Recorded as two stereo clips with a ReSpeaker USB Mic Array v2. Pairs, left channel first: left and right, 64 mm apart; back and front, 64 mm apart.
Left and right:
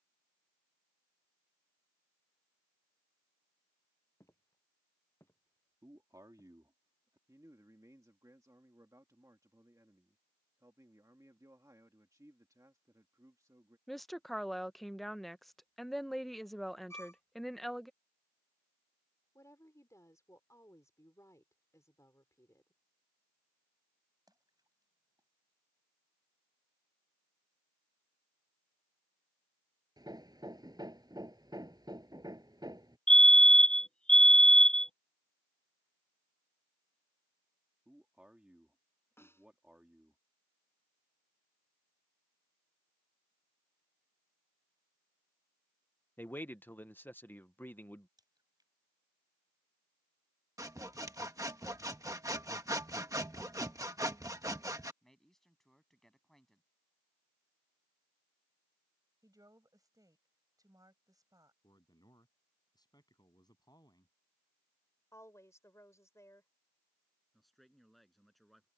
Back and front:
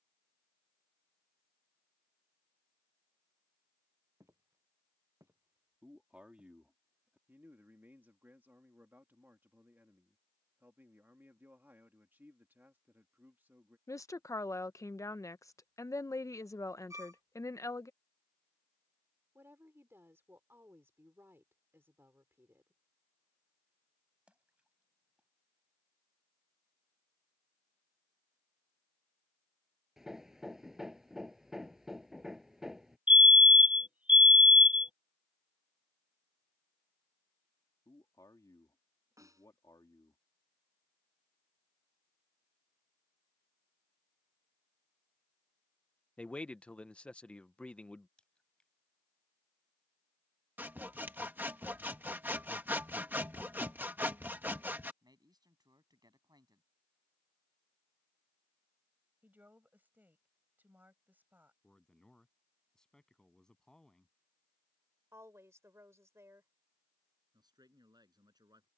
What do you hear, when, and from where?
4.2 s footsteps: 45° left
5.8 s a man speaking: 70° right
7.3 s a man speaking: 60° right
13.9 s a woman speaking: straight behind
16.9 s a violin: 40° left
19.4 s a woman speaking: 50° left
24.3 s a splash: 75° right
30.0 s hammering: 85° right
33.1 s a fire alarm: 35° left
37.9 s a man speaking: 160° right
39.2 s a snare drum: 35° left
46.2 s a man speaking: 120° left
48.2 s a crack: 105° right
50.6 s sawing: 60° right
55.0 s a man speaking: 5° left
59.2 s a woman speaking: 65° right
61.6 s a man speaking: 100° left
65.1 s a woman speaking: 45° left
67.3 s a man speaking: straight ahead